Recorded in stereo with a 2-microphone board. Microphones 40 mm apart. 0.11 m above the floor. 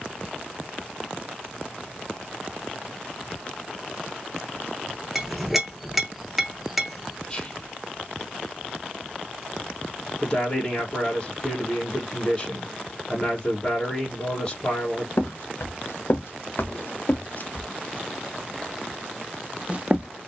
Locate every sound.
5.2 s a clink: 5° right (ahead or behind), 1.0 m
7.3 s whispering: 25° left (ahead or behind), 3 m
10.2 s a man speaking: 15° left (ahead or behind), 3 m
15.2 s footsteps: 75° left (ahead or behind), 1.9 m; by 20.1 s 40° right (ahead or behind), 1.2 m